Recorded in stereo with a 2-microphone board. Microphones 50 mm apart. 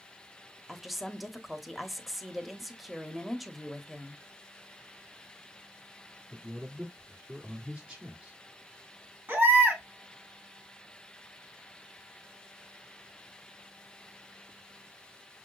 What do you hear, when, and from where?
0.7 s a woman speaking: centre (ahead or behind), 0.9 m
6.3 s a man speaking: 30° right (ahead or behind), 1.5 m
9.3 s a baby crying: 45° right (ahead or behind), 3 m